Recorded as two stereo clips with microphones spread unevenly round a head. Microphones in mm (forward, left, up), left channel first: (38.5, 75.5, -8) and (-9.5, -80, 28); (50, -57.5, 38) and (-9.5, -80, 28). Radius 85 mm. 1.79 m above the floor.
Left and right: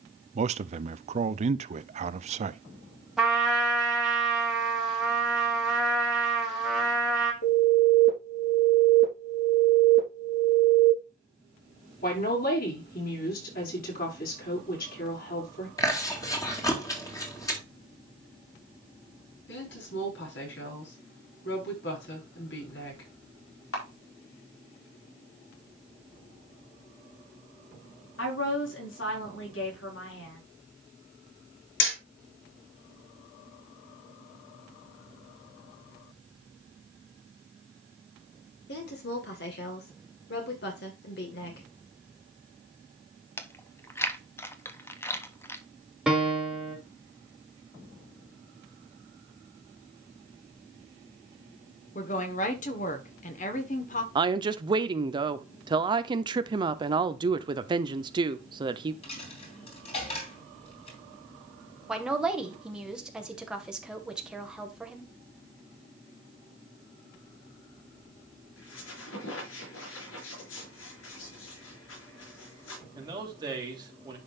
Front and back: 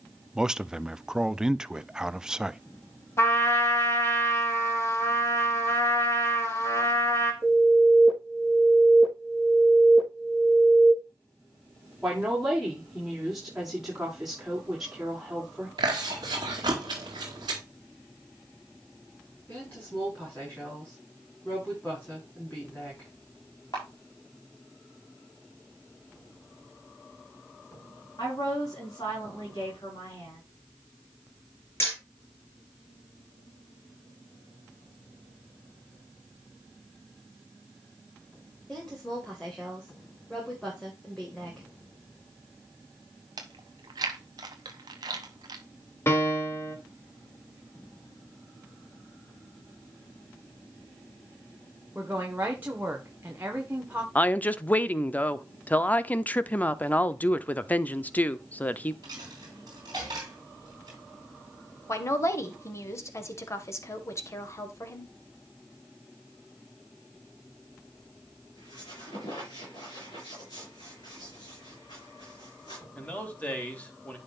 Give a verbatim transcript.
Most of them have crawled into it out of sight. Quite an old lady, he mused as he took off his coat, which Carol held for him. Fill into small pâté shells, rub with butter and beaten egg. I rose and silently gave her my hand. Fill into small pâté shells, rub with butter and beaten egg. We're going right to work, and everything popped. I am just waiting, though, till I can trip him up, and I'll do it with a vengeance, too, so that he... Quite an old lady, he mused, as he took off his coat, which Carol held for him. In those days, when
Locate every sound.
0.3 s a man speaking: 75° right, 0.6 m
3.2 s a trumpet: 20° right, 4 m
7.4 s an alarm: 75° left, 5 m
12.0 s a woman speaking: 115° left, 5.5 m
15.8 s chewing: 150° left, 2 m
19.5 s a woman speaking: 95° left, 5.5 m
23.7 s a camera shutter: 80° left, 4 m
28.2 s a woman speaking: 80° left, 4.5 m
31.8 s hammering: 90° left, 6.5 m
38.7 s a woman speaking: 105° left, 1.9 m
43.4 s chewing: 155° left, 0.8 m
46.1 s a piano: 25° right, 3 m
52.0 s a woman speaking: 120° left, 1.6 m
54.1 s a woman speaking: 45° right, 0.9 m
59.0 s a dropped coin: 135° left, 3 m
61.9 s a woman speaking: 20° right, 2.0 m
68.6 s a squeak: 70° left, 5 m
73.0 s a man speaking: 45° right, 3 m